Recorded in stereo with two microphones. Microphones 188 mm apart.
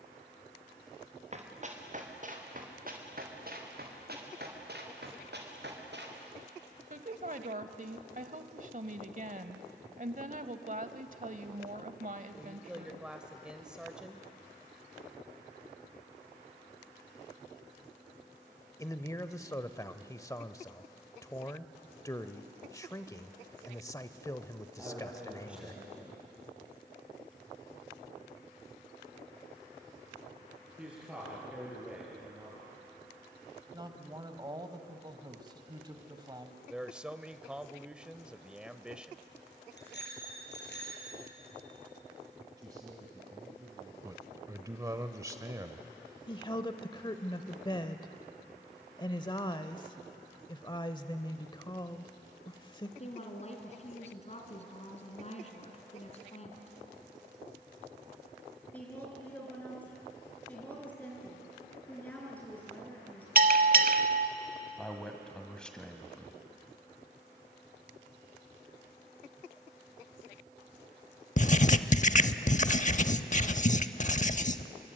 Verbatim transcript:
Goodbye, Dorothy. I hope we shall meet again, and then I will gladly tell you more of my adventures. Refill your glass again, Sergeant. In the mirror of the soda fountain, he saw himself, torn, dirty, shrinking, and the sight filled him with disgust and anger. He was caught and carried away from the Not one of all the purple hosts who took the flag. There are so many convolutions of the ambition. But I do not understand. He held up the curtain of the bed, and his eyes, if eyes they may be called, were fixed. He want to light the fuse and drop these bombs on my shore with his plane. Behold, Guido Bonacci. Behold Vicente, who now unto his leather and his... I wept unrestrainedly.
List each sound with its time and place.
1.3 s running footsteps: 35° right (ahead or behind), 4 m; by 6.2 s 65° right (ahead or behind), 6 m
6.9 s a woman speaking: 45° right (ahead or behind), 1.3 m
12.4 s a woman speaking: 5° right (ahead or behind), 1.3 m
18.8 s a man speaking: 15° left (ahead or behind), 0.9 m
24.8 s a man speaking: 5° right (ahead or behind), 6.5 m
30.8 s a man speaking: 5° right (ahead or behind), 6 m
33.7 s a man speaking: 20° right (ahead or behind), 1.6 m
36.7 s a man speaking: 5° right (ahead or behind), 0.9 m
39.7 s a bicycle bell: 65° left (ahead or behind), 5 m
42.6 s a man speaking: 20° right (ahead or behind), 2 m
44.0 s a man speaking: 15° right (ahead or behind), 1.2 m
46.3 s a woman speaking: 25° left (ahead or behind), 0.9 m
53.0 s a woman speaking: 35° left (ahead or behind), 3 m
58.7 s a woman speaking: 10° left (ahead or behind), 5.5 m
63.4 s a bell: 50° right (ahead or behind), 0.9 m
64.8 s a man speaking: 5° left (ahead or behind), 2 m
71.4 s writing: 40° left (ahead or behind), 0.6 m